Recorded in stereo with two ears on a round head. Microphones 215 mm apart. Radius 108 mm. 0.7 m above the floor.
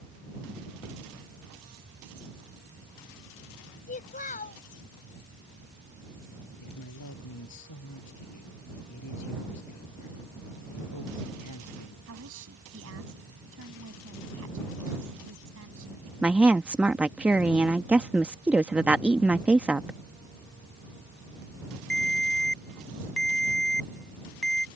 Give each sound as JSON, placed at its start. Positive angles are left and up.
{"t": 3.9, "sound": "a child speaking", "side_deg": 35}
{"t": 6.6, "sound": "a man speaking", "side_deg": 80}
{"t": 12.1, "sound": "a woman speaking", "side_deg": -60}
{"t": 16.2, "sound": "a woman speaking", "side_deg": -5}
{"t": 21.9, "sound": "a ringtone", "side_deg": 0}